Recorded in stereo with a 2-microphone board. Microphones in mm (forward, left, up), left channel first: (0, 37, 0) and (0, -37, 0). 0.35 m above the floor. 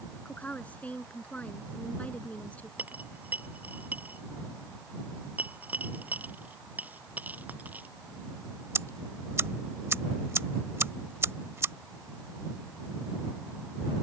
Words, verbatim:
Kokalis feigned compliance and invited Minos to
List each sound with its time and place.
0.2 s a woman speaking: 20° left (ahead or behind)
2.8 s a dropped coin: 20° right (ahead or behind)
8.8 s ticking: 35° right (ahead or behind)